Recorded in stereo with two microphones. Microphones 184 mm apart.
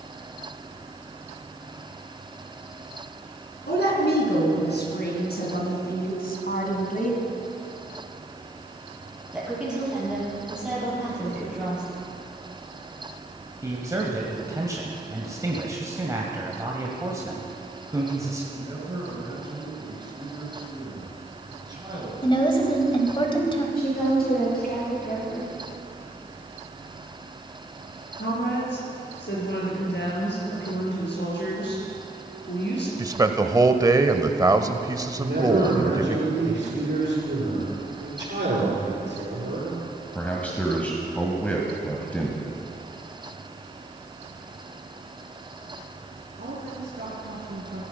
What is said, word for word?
Oh, let me go, screams a Bumblebee's ardently. The crickets attended a several patterns to trust. He observed it with attention and distinguished soon after a body of horsemen, whom he suspected. And it was an important torpedo to the Atlantic River. Comrades, said one of the condemned, appealing to the soldiers, will you... He spent the whole day and the thousand pieces of gold giving. Perhaps there is a wit left in it.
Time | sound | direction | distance
3.7 | a woman speaking | 70° left (ahead or behind) | 4 m
9.3 | a woman speaking | 5° right (ahead or behind) | 6 m
13.6 | a man speaking | 20° right (ahead or behind) | 1.6 m
18.5 | a man speaking | 20° right (ahead or behind) | 5.5 m
22.2 | a woman speaking | 30° left (ahead or behind) | 1.6 m
23.8 | a woman speaking | 55° left (ahead or behind) | 7 m
28.2 | a woman speaking | 75° left (ahead or behind) | 5 m
33.0 | a man speaking | 20° right (ahead or behind) | 0.9 m
35.2 | a man speaking | 75° right (ahead or behind) | 7 m
40.1 | a man speaking | 10° left (ahead or behind) | 1.6 m
46.4 | a woman speaking | 75° right (ahead or behind) | 3.5 m